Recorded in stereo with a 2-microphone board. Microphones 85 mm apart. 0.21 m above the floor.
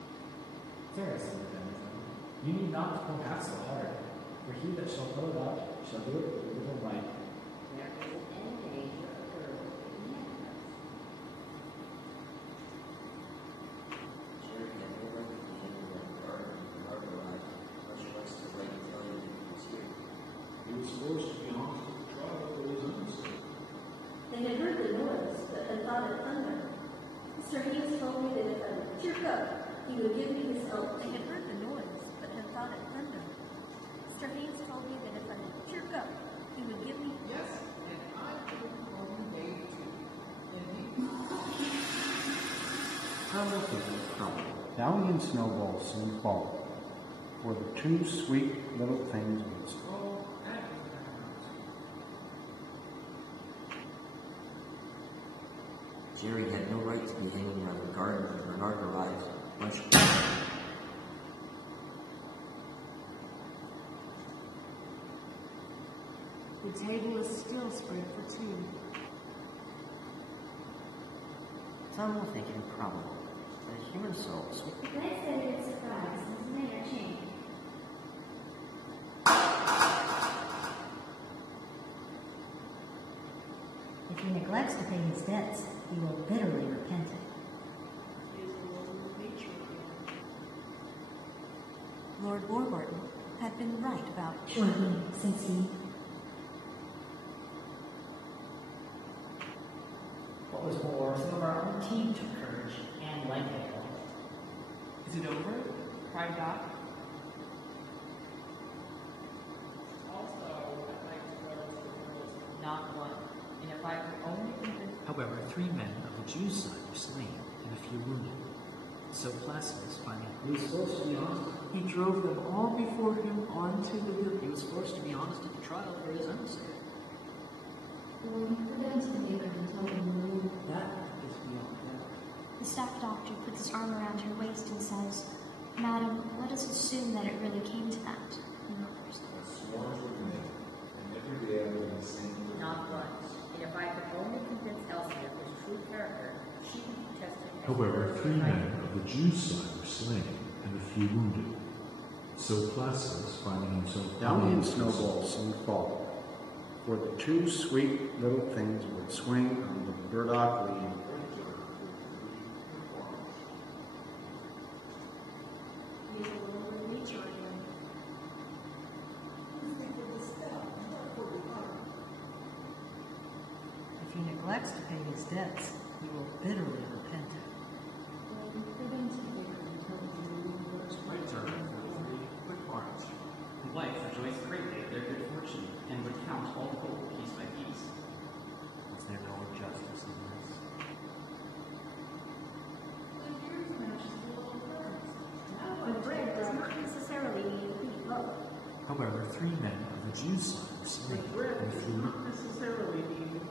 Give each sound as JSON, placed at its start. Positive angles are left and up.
{"t": 0.9, "sound": "a man speaking", "side_deg": -30, "distance_m": 4.0}
{"t": 7.7, "sound": "a woman speaking", "side_deg": -25, "distance_m": 2.5}
{"t": 14.4, "sound": "a man speaking", "side_deg": 80, "distance_m": 7.0}
{"t": 20.7, "sound": "a man speaking", "side_deg": -25, "distance_m": 4.5}
{"t": 24.3, "sound": "a woman speaking", "side_deg": 30, "distance_m": 7.0}
{"t": 31.0, "sound": "a woman speaking", "side_deg": 25, "distance_m": 1.3}
{"t": 37.2, "sound": "a woman speaking", "side_deg": -60, "distance_m": 3.5}
{"t": 41.0, "sound": "a toilet flushing", "side_deg": -50, "distance_m": 2.5}
{"t": 43.3, "sound": "a man speaking", "side_deg": -35, "distance_m": 2.0}
{"t": 44.8, "sound": "a man speaking", "side_deg": -25, "distance_m": 1.0}
{"t": 49.8, "sound": "a man speaking", "side_deg": 50, "distance_m": 3.5}
{"t": 56.2, "sound": "a man speaking", "side_deg": -40, "distance_m": 1.6}
{"t": 59.9, "sound": "a door slam", "side_deg": -70, "distance_m": 3.0}
{"t": 66.6, "sound": "a woman speaking", "side_deg": 35, "distance_m": 1.5}
{"t": 71.9, "sound": "a man speaking", "side_deg": 15, "distance_m": 1.3}
{"t": 74.8, "sound": "a woman speaking", "side_deg": -50, "distance_m": 3.0}
{"t": 79.3, "sound": "a clap", "side_deg": -45, "distance_m": 1.9}
{"t": 84.1, "sound": "a woman speaking", "side_deg": -25, "distance_m": 1.1}
{"t": 88.3, "sound": "a woman speaking", "side_deg": 5, "distance_m": 4.5}
{"t": 92.2, "sound": "a woman speaking", "side_deg": 5, "distance_m": 1.2}
{"t": 94.5, "sound": "a woman speaking", "side_deg": -25, "distance_m": 5.0}
{"t": 100.5, "sound": "a man speaking", "side_deg": -5, "distance_m": 6.0}
{"t": 105.1, "sound": "a woman speaking", "side_deg": -20, "distance_m": 1.4}
{"t": 110.1, "sound": "a woman speaking", "side_deg": 25, "distance_m": 4.0}
{"t": 112.5, "sound": "a woman speaking", "side_deg": 0, "distance_m": 1.4}
{"t": 115.1, "sound": "a man speaking", "side_deg": -10, "distance_m": 1.5}
{"t": 120.4, "sound": "a man speaking", "side_deg": -45, "distance_m": 3.5}
{"t": 121.7, "sound": "a woman speaking", "side_deg": 25, "distance_m": 1.8}
{"t": 124.4, "sound": "a man speaking", "side_deg": 15, "distance_m": 1.6}
{"t": 128.2, "sound": "a woman speaking", "side_deg": -70, "distance_m": 4.5}
{"t": 130.6, "sound": "a woman speaking", "side_deg": 70, "distance_m": 4.0}
{"t": 132.6, "sound": "a woman speaking", "side_deg": 10, "distance_m": 1.3}
{"t": 139.3, "sound": "a man speaking", "side_deg": 75, "distance_m": 4.0}
{"t": 142.5, "sound": "a woman speaking", "side_deg": -20, "distance_m": 2.5}
{"t": 147.7, "sound": "a man speaking", "side_deg": 25, "distance_m": 1.6}
{"t": 154.2, "sound": "a man speaking", "side_deg": 0, "distance_m": 2.0}
{"t": 161.1, "sound": "a man speaking", "side_deg": 80, "distance_m": 6.0}
{"t": 166.1, "sound": "a woman speaking", "side_deg": 40, "distance_m": 2.0}
{"t": 169.5, "sound": "a man speaking", "side_deg": 60, "distance_m": 4.5}
{"t": 174.0, "sound": "a woman speaking", "side_deg": -25, "distance_m": 1.3}
{"t": 178.3, "sound": "a woman speaking", "side_deg": -65, "distance_m": 3.0}
{"t": 181.1, "sound": "a man speaking", "side_deg": 45, "distance_m": 2.0}
{"t": 183.6, "sound": "a man speaking", "side_deg": -5, "distance_m": 3.0}
{"t": 188.9, "sound": "a man speaking", "side_deg": 20, "distance_m": 1.5}
{"t": 193.2, "sound": "a woman speaking", "side_deg": 80, "distance_m": 6.0}
{"t": 195.8, "sound": "a woman speaking", "side_deg": 25, "distance_m": 2.5}
{"t": 198.9, "sound": "a man speaking", "side_deg": 40, "distance_m": 1.5}
{"t": 201.1, "sound": "a woman speaking", "side_deg": 15, "distance_m": 3.0}